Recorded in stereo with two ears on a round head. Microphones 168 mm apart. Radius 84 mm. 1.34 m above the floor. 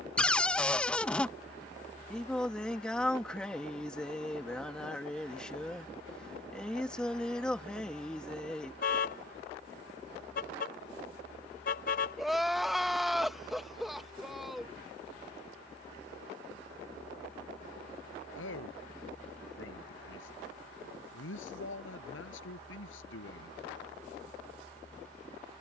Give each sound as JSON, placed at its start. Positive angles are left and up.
{"t": 0.2, "sound": "a cupboard door", "side_deg": 5}
{"t": 2.1, "sound": "singing", "side_deg": 5}
{"t": 8.8, "sound": "a car horn", "side_deg": 50}
{"t": 12.2, "sound": "crying", "side_deg": 0}
{"t": 18.4, "sound": "a man speaking", "side_deg": 80}